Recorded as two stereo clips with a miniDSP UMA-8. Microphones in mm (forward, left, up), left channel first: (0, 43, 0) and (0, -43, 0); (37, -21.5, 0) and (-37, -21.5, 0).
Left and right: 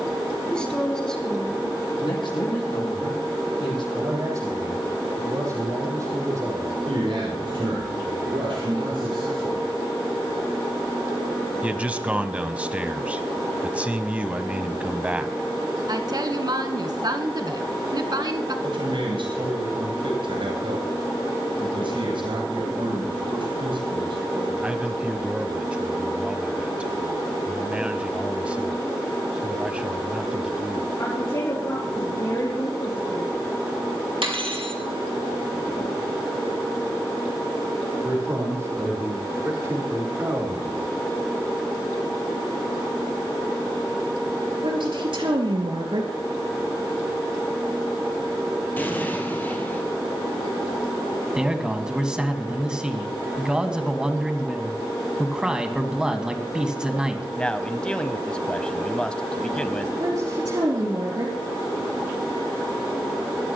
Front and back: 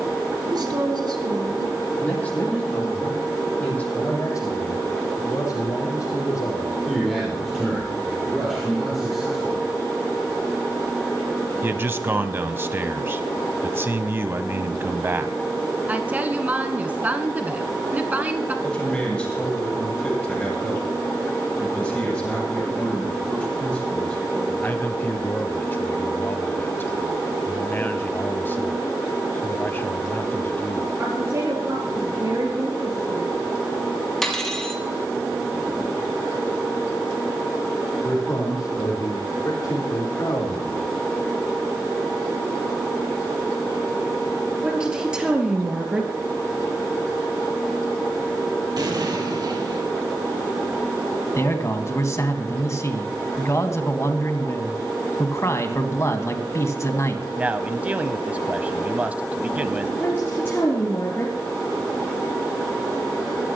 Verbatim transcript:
Please start this one. Next in the program is our next area. What's the longest to resolve? You end turn. Rush unsuccessful. He had just gone downstairs, but seeing you, I made him come back. I tell you, man, you stand the bell. Ne fine but what remains totally unfit to have help, because he has not reformed the first principles. Ivan Fyodorovich will be well ahead. We are managing all this up, so that I shall have nothing to do. Our potato crop is very good. Reforms are the particularly proud of. What did he tell you, Margaret? Their gods were saddened in the sea, gods of a wandering will, who cried for blood like beasts at night. Now, in dealing with this question, we must, to begin with... What did he tell you, Margaret?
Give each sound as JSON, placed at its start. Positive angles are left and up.
{"t": 0.5, "sound": "a woman speaking", "azimuth_deg": 170, "distance_m": 5.0}
{"t": 2.0, "sound": "a woman speaking", "azimuth_deg": 70, "distance_m": 8.0}
{"t": 3.9, "sound": "a man speaking", "azimuth_deg": -50, "distance_m": 5.5}
{"t": 6.9, "sound": "a man speaking", "azimuth_deg": -95, "distance_m": 6.5}
{"t": 11.6, "sound": "a man speaking", "azimuth_deg": -155, "distance_m": 1.1}
{"t": 15.9, "sound": "a woman speaking", "azimuth_deg": -115, "distance_m": 2.0}
{"t": 18.6, "sound": "a man speaking", "azimuth_deg": -80, "distance_m": 9.0}
{"t": 24.6, "sound": "a man speaking", "azimuth_deg": -25, "distance_m": 1.1}
{"t": 31.0, "sound": "a woman speaking", "azimuth_deg": 135, "distance_m": 4.0}
{"t": 34.2, "sound": "cutlery clinking", "azimuth_deg": -85, "distance_m": 3.5}
{"t": 38.0, "sound": "a man speaking", "azimuth_deg": -35, "distance_m": 5.0}
{"t": 44.6, "sound": "a woman speaking", "azimuth_deg": -105, "distance_m": 4.0}
{"t": 48.8, "sound": "an explosion", "azimuth_deg": 155, "distance_m": 3.5}
{"t": 51.4, "sound": "a man speaking", "azimuth_deg": -15, "distance_m": 1.9}
{"t": 57.4, "sound": "a man speaking", "azimuth_deg": 145, "distance_m": 1.0}
{"t": 60.0, "sound": "a woman speaking", "azimuth_deg": -60, "distance_m": 4.0}